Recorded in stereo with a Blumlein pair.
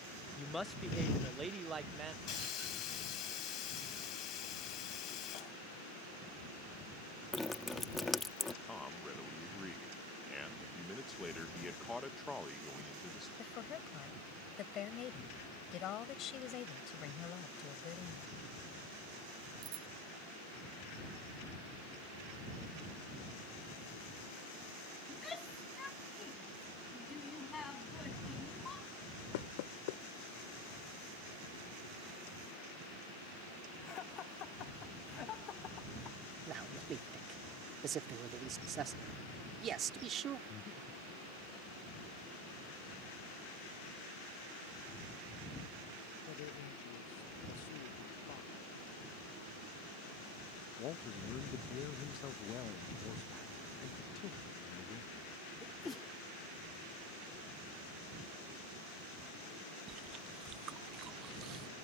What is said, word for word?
You must behave in a ladylike manner. Tom readily agreed, and a few minutes later he had caught a trolley going into the store. But for her part, the fair maiden did all that she was able to bring her life to a good end. As if they were the least necessary. Yes, to be sure. Walter learned to bear himself well on horseback and to tilt in the wind.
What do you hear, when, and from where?
0.4 s a woman speaking: 15° left; by 2.1 s 25° right
2.2 s a hiss: 35° left
7.3 s dripping: 5° left
8.6 s a man speaking: 5° left
13.4 s a woman speaking: 30° left
19.6 s a bicycle bell: 40° right
25.1 s a shout: 15° left
29.3 s knocking: 50° left
33.9 s laughter: 30° left
36.5 s a man speaking: 30° right
40.5 s breathing: 30° left
46.3 s a man speaking: 50° left
50.8 s a man speaking: 35° left
55.6 s a sneeze: 15° left
59.9 s chewing: 30° right